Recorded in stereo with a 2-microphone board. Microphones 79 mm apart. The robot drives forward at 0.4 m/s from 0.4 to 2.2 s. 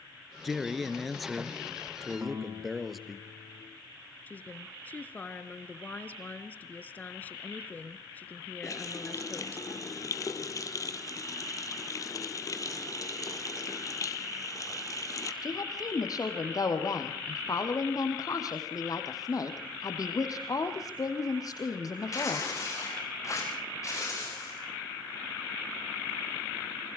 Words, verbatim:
Jerry, in answer to a look of Barrowsby. She's been too far among the wise ones to be astonished at anything she can hear among our folk. She had seen the children go away, and following them cautiously like a snake, had bewitched all the springs and streams in the forest.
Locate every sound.
0.4 s a man speaking: centre (ahead or behind), 1.2 m
2.2 s a guitar: 25° right (ahead or behind), 7 m
4.3 s a woman speaking: 20° left (ahead or behind), 1.4 m
8.6 s a running tap: 45° left (ahead or behind), 1.7 m
15.4 s a woman speaking: 50° left (ahead or behind), 4 m
22.1 s tearing paper: 40° left (ahead or behind), 10 m